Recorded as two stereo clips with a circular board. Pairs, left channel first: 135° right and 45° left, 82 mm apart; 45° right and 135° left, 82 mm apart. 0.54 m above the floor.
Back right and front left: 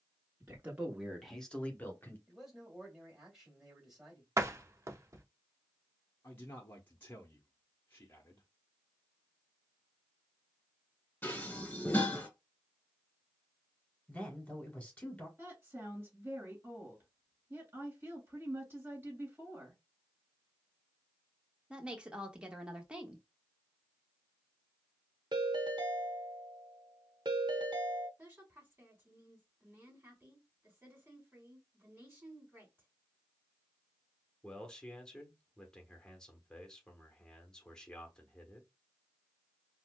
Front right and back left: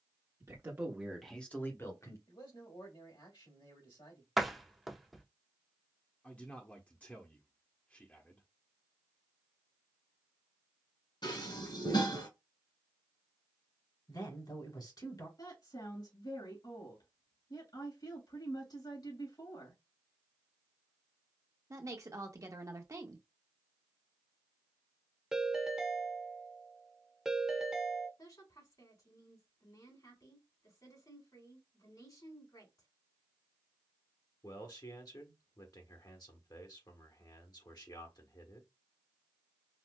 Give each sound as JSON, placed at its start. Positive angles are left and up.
{"t": 0.4, "sound": "a man speaking", "azimuth_deg": 100, "distance_m": 1.2}
{"t": 2.3, "sound": "a man speaking", "azimuth_deg": -40, "distance_m": 2.0}
{"t": 4.4, "sound": "a door slam", "azimuth_deg": 45, "distance_m": 0.6}
{"t": 6.2, "sound": "a man speaking", "azimuth_deg": -100, "distance_m": 0.7}
{"t": 11.2, "sound": "dishes clattering", "azimuth_deg": -65, "distance_m": 1.7}
{"t": 14.1, "sound": "a man speaking", "azimuth_deg": -65, "distance_m": 1.8}
{"t": 15.4, "sound": "a woman speaking", "azimuth_deg": -15, "distance_m": 2.5}
{"t": 21.7, "sound": "a woman speaking", "azimuth_deg": 115, "distance_m": 0.9}
{"t": 25.3, "sound": "a ringtone", "azimuth_deg": 50, "distance_m": 1.0}
{"t": 28.2, "sound": "a woman speaking", "azimuth_deg": -20, "distance_m": 2.5}
{"t": 34.4, "sound": "a man speaking", "azimuth_deg": -55, "distance_m": 1.1}